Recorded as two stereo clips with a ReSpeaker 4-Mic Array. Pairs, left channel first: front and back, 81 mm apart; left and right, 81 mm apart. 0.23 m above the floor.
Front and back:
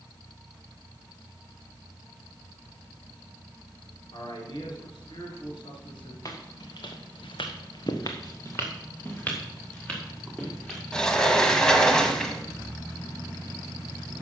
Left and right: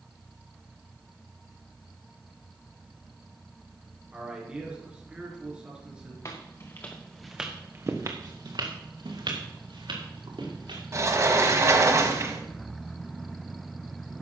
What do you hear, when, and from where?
4.1 s a man speaking: 15° right, 4 m
6.2 s footsteps: 45° left, 2.0 m; by 10.8 s 80° right, 5 m
10.9 s a sliding door: 80° right, 1.2 m